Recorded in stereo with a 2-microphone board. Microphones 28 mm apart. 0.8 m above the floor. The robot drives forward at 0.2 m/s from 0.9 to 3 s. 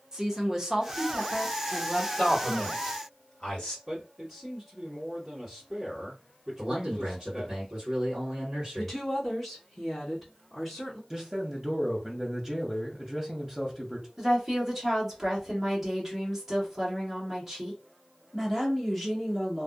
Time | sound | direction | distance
0.1 | a woman speaking | 20° right (ahead or behind) | 0.7 m
2.2 | a man speaking | 40° left (ahead or behind) | 1.2 m
3.9 | a man speaking | 15° right (ahead or behind) | 1.5 m
6.6 | a man speaking | 10° right (ahead or behind) | 1.5 m
8.8 | a woman speaking | 10° left (ahead or behind) | 1.2 m
11.1 | a man speaking | 15° right (ahead or behind) | 0.5 m
14.2 | a woman speaking | 10° right (ahead or behind) | 1.3 m
18.3 | a woman speaking | 10° left (ahead or behind) | 0.8 m